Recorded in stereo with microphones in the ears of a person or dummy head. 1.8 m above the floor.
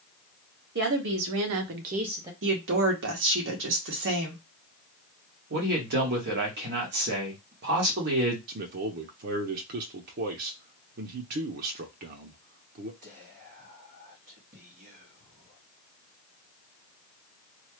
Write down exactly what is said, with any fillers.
The other bees ran up and gazed at the... He adored Bathsheba just the same. What he had done with it, I cannot say. Possibly it... Smith Oldwick fired his pistol twice when he too was struck down. The... Dare to be you.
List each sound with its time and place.
0.8 s a woman speaking: 55° right (ahead or behind), 1.4 m; by 2.3 s 10° right (ahead or behind), 0.9 m
2.4 s a woman speaking: 65° right (ahead or behind), 1.2 m
5.5 s a man speaking: 55° right (ahead or behind), 1.4 m
8.5 s a man speaking: 45° right (ahead or behind), 0.7 m
13.0 s whispering: 50° right (ahead or behind), 1.3 m